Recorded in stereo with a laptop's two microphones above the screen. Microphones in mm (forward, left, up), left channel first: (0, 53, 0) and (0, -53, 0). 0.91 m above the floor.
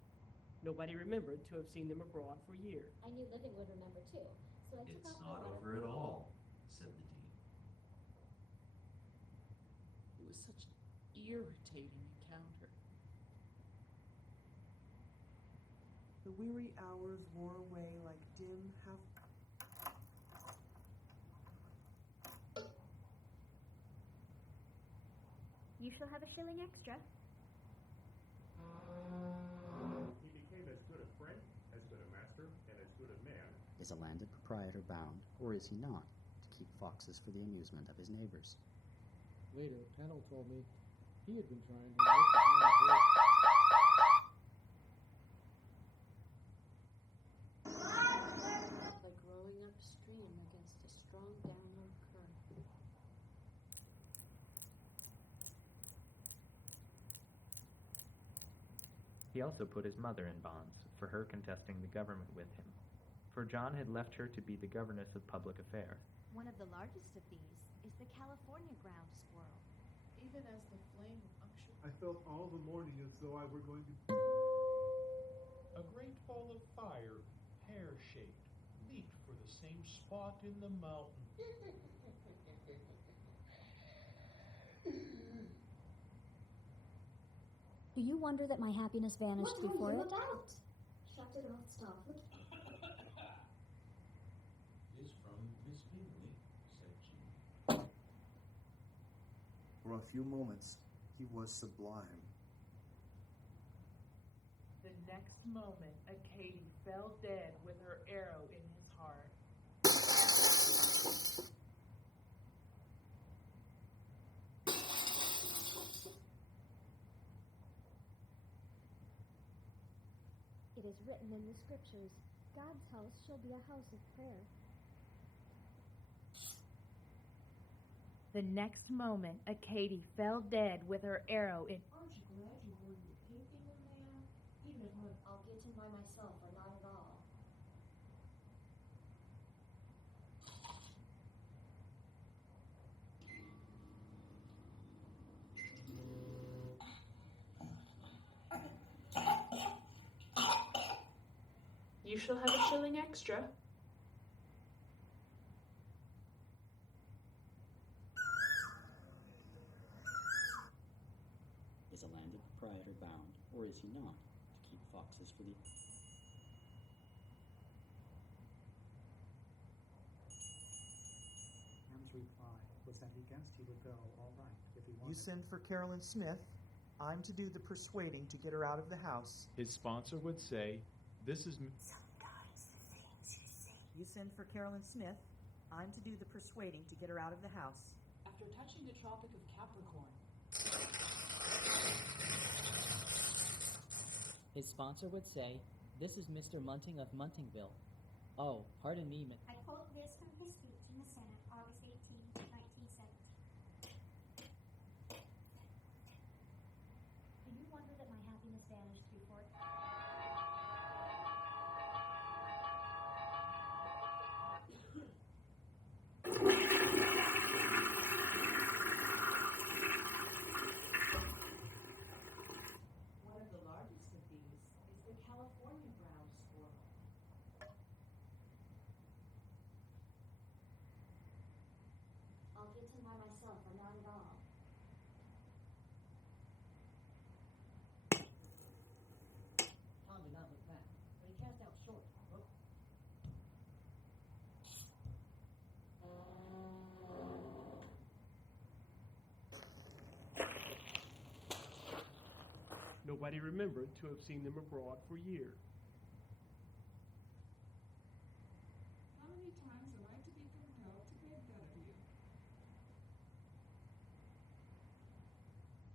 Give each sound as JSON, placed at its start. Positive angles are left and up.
{"t": 0.6, "sound": "a man speaking", "side_deg": 0, "distance_m": 0.9}
{"t": 3.0, "sound": "a woman speaking", "side_deg": -55, "distance_m": 3.5}
{"t": 4.9, "sound": "a man speaking", "side_deg": 5, "distance_m": 6.5}
{"t": 10.2, "sound": "a woman speaking", "side_deg": -50, "distance_m": 1.3}
{"t": 16.2, "sound": "a woman speaking", "side_deg": -30, "distance_m": 1.1}
{"t": 19.2, "sound": "keys jangling", "side_deg": -30, "distance_m": 0.6}
{"t": 22.6, "sound": "a cowbell", "side_deg": -45, "distance_m": 1.2}
{"t": 25.8, "sound": "a woman speaking", "side_deg": -15, "distance_m": 0.8}
{"t": 28.6, "sound": "a squeak", "side_deg": -10, "distance_m": 2.0}
{"t": 30.2, "sound": "a man speaking", "side_deg": 25, "distance_m": 2.5}
{"t": 33.8, "sound": "a man speaking", "side_deg": 35, "distance_m": 0.5}
{"t": 39.5, "sound": "a man speaking", "side_deg": -65, "distance_m": 0.7}
{"t": 42.0, "sound": "an alarm", "side_deg": -10, "distance_m": 0.6}
{"t": 47.6, "sound": "a shout", "side_deg": -30, "distance_m": 2.0}
{"t": 49.0, "sound": "a woman speaking", "side_deg": 40, "distance_m": 1.9}
{"t": 51.4, "sound": "footsteps", "side_deg": -20, "distance_m": 1.8}
{"t": 53.7, "sound": "dripping", "side_deg": -15, "distance_m": 0.6}
{"t": 59.3, "sound": "a man speaking", "side_deg": -15, "distance_m": 0.8}
{"t": 66.3, "sound": "a woman speaking", "side_deg": 5, "distance_m": 0.6}
{"t": 70.2, "sound": "a woman speaking", "side_deg": 0, "distance_m": 4.0}
{"t": 71.8, "sound": "a man speaking", "side_deg": -20, "distance_m": 2.5}
{"t": 74.1, "sound": "a guitar", "side_deg": -60, "distance_m": 1.2}
{"t": 75.8, "sound": "a man speaking", "side_deg": 10, "distance_m": 4.0}
{"t": 81.4, "sound": "laughter", "side_deg": -75, "distance_m": 4.0}
{"t": 88.0, "sound": "a woman speaking", "side_deg": 45, "distance_m": 0.5}
{"t": 89.4, "sound": "a woman speaking", "side_deg": -50, "distance_m": 3.5}
{"t": 92.3, "sound": "a cough", "side_deg": 70, "distance_m": 3.5}
{"t": 94.9, "sound": "a man speaking", "side_deg": 55, "distance_m": 9.0}
{"t": 97.7, "sound": "a door slam", "side_deg": -55, "distance_m": 0.9}
{"t": 99.8, "sound": "a man speaking", "side_deg": -35, "distance_m": 1.7}
{"t": 104.8, "sound": "a woman speaking", "side_deg": 15, "distance_m": 1.4}
{"t": 109.8, "sound": "breaking glass", "side_deg": -35, "distance_m": 0.6}
{"t": 114.7, "sound": "breaking glass", "side_deg": -50, "distance_m": 4.0}
{"t": 120.8, "sound": "a woman speaking", "side_deg": -45, "distance_m": 0.6}
{"t": 126.3, "sound": "tearing paper", "side_deg": -55, "distance_m": 3.0}
{"t": 128.3, "sound": "a woman speaking", "side_deg": 15, "distance_m": 0.6}
{"t": 131.9, "sound": "a woman speaking", "side_deg": 30, "distance_m": 10.0}
{"t": 135.2, "sound": "a woman speaking", "side_deg": 45, "distance_m": 5.5}
{"t": 140.4, "sound": "chewing", "side_deg": -55, "distance_m": 5.0}
{"t": 143.2, "sound": "a microwave", "side_deg": 45, "distance_m": 6.0}
{"t": 146.8, "sound": "a cough", "side_deg": 60, "distance_m": 1.4}
{"t": 152.0, "sound": "a woman speaking", "side_deg": -5, "distance_m": 3.0}
{"t": 158.2, "sound": "a bird", "side_deg": 30, "distance_m": 0.8}
{"t": 161.9, "sound": "a man speaking", "side_deg": 65, "distance_m": 1.3}
{"t": 165.6, "sound": "a bell", "side_deg": -75, "distance_m": 2.5}
{"t": 171.9, "sound": "a man speaking", "side_deg": 25, "distance_m": 2.5}
{"t": 175.0, "sound": "a man speaking", "side_deg": -35, "distance_m": 0.7}
{"t": 179.6, "sound": "a man speaking", "side_deg": 5, "distance_m": 0.6}
{"t": 181.8, "sound": "whispering", "side_deg": -25, "distance_m": 4.0}
{"t": 183.9, "sound": "a man speaking", "side_deg": 25, "distance_m": 0.8}
{"t": 188.2, "sound": "a woman speaking", "side_deg": -60, "distance_m": 3.5}
{"t": 190.5, "sound": "tearing paper", "side_deg": -45, "distance_m": 2.5}
{"t": 194.6, "sound": "a man speaking", "side_deg": -60, "distance_m": 0.6}
{"t": 199.5, "sound": "a woman speaking", "side_deg": 20, "distance_m": 6.5}
{"t": 202.3, "sound": "chopping", "side_deg": 30, "distance_m": 8.5}
{"t": 207.4, "sound": "a woman speaking", "side_deg": -15, "distance_m": 4.5}
{"t": 209.5, "sound": "a bell", "side_deg": -70, "distance_m": 4.0}
{"t": 214.7, "sound": "a cough", "side_deg": 60, "distance_m": 9.0}
{"t": 216.2, "sound": "a toilet flushing", "side_deg": -20, "distance_m": 1.5}
{"t": 223.2, "sound": "a woman speaking", "side_deg": 50, "distance_m": 8.5}
{"t": 227.6, "sound": "tapping", "side_deg": -25, "distance_m": 2.5}
{"t": 232.6, "sound": "a woman speaking", "side_deg": -75, "distance_m": 3.0}
{"t": 238.1, "sound": "chopping", "side_deg": 25, "distance_m": 0.6}
{"t": 240.0, "sound": "a man speaking", "side_deg": -60, "distance_m": 5.5}
{"t": 241.4, "sound": "a thud", "side_deg": 85, "distance_m": 2.0}
{"t": 244.6, "sound": "tearing paper", "side_deg": 65, "distance_m": 4.0}
{"t": 246.0, "sound": "a squeak", "side_deg": 60, "distance_m": 0.8}
{"t": 249.5, "sound": "footsteps", "side_deg": -40, "distance_m": 1.3}
{"t": 253.0, "sound": "a man speaking", "side_deg": -10, "distance_m": 0.6}
{"t": 259.1, "sound": "a woman speaking", "side_deg": -80, "distance_m": 7.5}